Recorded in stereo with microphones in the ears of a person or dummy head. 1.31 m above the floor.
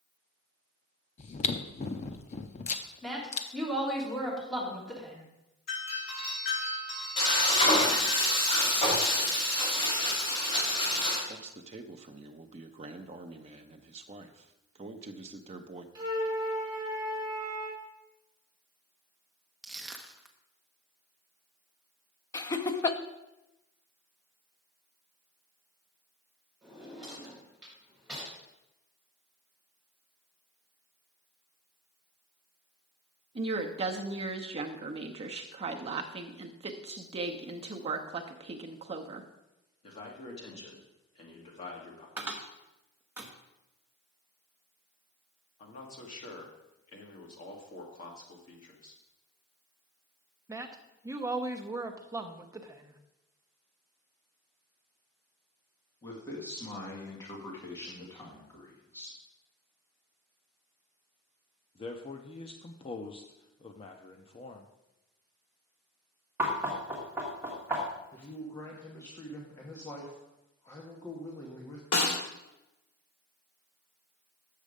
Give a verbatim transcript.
Matt, you always were a plum with the pen. Across the table from you will be a Grand Army man and his wife, going to visit their boy. And you're a dozen years younger, Major, she cried, laughing, and fit to dig into work like a pig in clover. Divide your attention, and you divide your pockets. I'm not so sure. Amy was all for classical features. Matt, you always were a plum with the pen. With this, my interpretation, the time agrees. Therefore, he is composed of matter and form. If you will grant him his freedom and his life, I will go willingly with you.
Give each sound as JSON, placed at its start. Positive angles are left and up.
{"t": 1.2, "sound": "chewing", "side_deg": 35, "distance_m": 0.6}
{"t": 3.0, "sound": "a woman speaking", "side_deg": 0, "distance_m": 2.5}
{"t": 5.7, "sound": "a doorbell", "side_deg": 60, "distance_m": 3.5}
{"t": 7.2, "sound": "frying", "side_deg": 45, "distance_m": 5.5}
{"t": 11.3, "sound": "a man speaking", "side_deg": -35, "distance_m": 0.5}
{"t": 15.9, "sound": "a flute", "side_deg": -25, "distance_m": 0.9}
{"t": 19.6, "sound": "crushing", "side_deg": 0, "distance_m": 0.9}
{"t": 22.3, "sound": "laughter", "side_deg": 20, "distance_m": 0.6}
{"t": 26.6, "sound": "a drawer", "side_deg": 0, "distance_m": 4.0}
{"t": 33.4, "sound": "a woman speaking", "side_deg": -40, "distance_m": 0.8}
{"t": 39.8, "sound": "a man speaking", "side_deg": 35, "distance_m": 2.0}
{"t": 42.2, "sound": "a cupboard door", "side_deg": -10, "distance_m": 0.9}
{"t": 45.6, "sound": "a man speaking", "side_deg": 45, "distance_m": 1.5}
{"t": 50.5, "sound": "a woman speaking", "side_deg": -20, "distance_m": 0.8}
{"t": 56.0, "sound": "a man speaking", "side_deg": 20, "distance_m": 1.7}
{"t": 61.8, "sound": "a man speaking", "side_deg": 25, "distance_m": 0.6}
{"t": 66.4, "sound": "knocking", "side_deg": -15, "distance_m": 1.6}
{"t": 68.1, "sound": "a man speaking", "side_deg": 20, "distance_m": 1.2}
{"t": 71.9, "sound": "a snare drum", "side_deg": 60, "distance_m": 2.5}